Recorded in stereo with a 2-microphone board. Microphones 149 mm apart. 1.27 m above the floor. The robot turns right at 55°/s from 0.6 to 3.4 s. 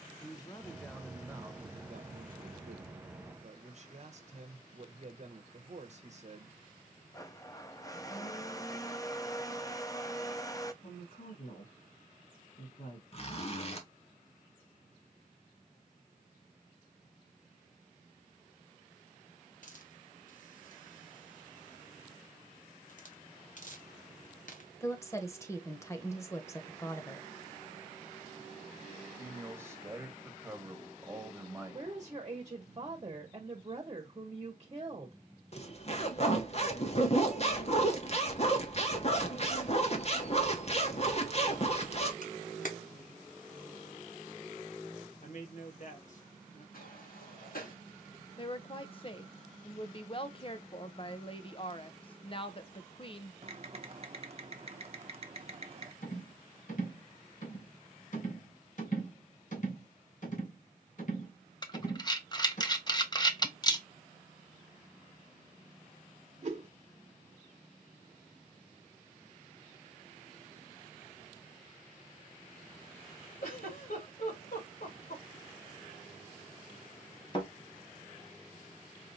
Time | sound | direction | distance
0.2 | a man speaking | 155° left | 0.9 m
7.1 | a blender | 25° left (ahead or behind) | 0.6 m
10.8 | a woman speaking | 75° left (ahead or behind) | 1.6 m
13.1 | a zipper | 45° left (ahead or behind) | 1.1 m
19.6 | a hiss | 60° left (ahead or behind) | 1.1 m
24.8 | a woman speaking | 20° left (ahead or behind) | 1.1 m
29.0 | a man speaking | 15° right (ahead or behind) | 1.4 m
31.7 | a woman speaking | 30° right (ahead or behind) | 1.1 m
35.5 | a zipper | 45° left (ahead or behind) | 0.9 m
42.2 | a camera shutter | 60° left (ahead or behind) | 1.3 m
45.2 | a man speaking | 55° left (ahead or behind) | 1.6 m
46.7 | a sliding door | 75° left (ahead or behind) | 2.5 m
48.4 | a woman speaking | 35° left (ahead or behind) | 0.6 m
53.4 | typing on a keyboard | 45° right (ahead or behind) | 0.7 m
56.0 | a rattle | 65° left (ahead or behind) | 2.5 m
61.6 | breathing | 30° left (ahead or behind) | 0.7 m
66.4 | a whoosh | 50° right (ahead or behind) | 0.9 m
73.4 | a giggle | 70° left (ahead or behind) | 3 m
77.3 | a thud | 40° left (ahead or behind) | 2 m